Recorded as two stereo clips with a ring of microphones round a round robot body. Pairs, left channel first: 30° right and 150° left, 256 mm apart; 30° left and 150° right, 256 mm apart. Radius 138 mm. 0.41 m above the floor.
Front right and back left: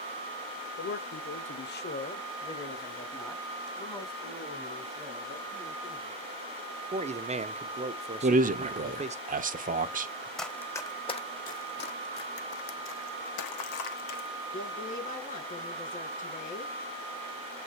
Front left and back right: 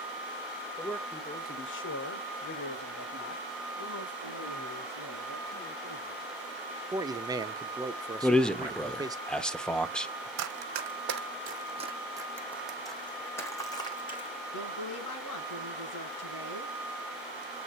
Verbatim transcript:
the work people, to be sure, diggers and whatnot, almost always are that kind of thing. Or either man could gloat for a What is it, my brother? Face. Asked the fox. Don't believe I want any dessert today.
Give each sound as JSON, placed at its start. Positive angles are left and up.
{"t": 0.8, "sound": "a man speaking", "azimuth_deg": -55, "distance_m": 1.4}
{"t": 6.9, "sound": "a man speaking", "azimuth_deg": 155, "distance_m": 0.8}
{"t": 8.2, "sound": "a man speaking", "azimuth_deg": 115, "distance_m": 0.9}
{"t": 10.4, "sound": "running footsteps", "azimuth_deg": -120, "distance_m": 1.2}
{"t": 14.5, "sound": "a woman speaking", "azimuth_deg": 30, "distance_m": 6.5}